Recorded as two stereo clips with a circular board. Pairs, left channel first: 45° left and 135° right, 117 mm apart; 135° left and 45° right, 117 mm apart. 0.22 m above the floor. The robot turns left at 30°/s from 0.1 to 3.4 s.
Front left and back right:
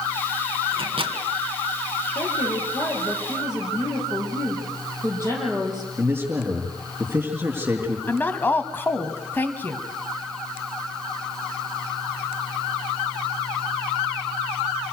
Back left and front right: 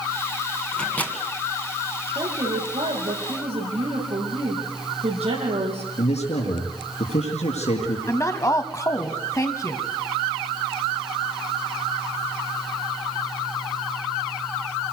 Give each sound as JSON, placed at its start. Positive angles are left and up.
{"t": 0.7, "sound": "a microwave", "azimuth_deg": -145, "distance_m": 2.0}
{"t": 2.1, "sound": "a woman speaking", "azimuth_deg": 15, "distance_m": 9.0}
{"t": 6.0, "sound": "a man speaking", "azimuth_deg": 150, "distance_m": 6.5}
{"t": 8.1, "sound": "a woman speaking", "azimuth_deg": 100, "distance_m": 1.5}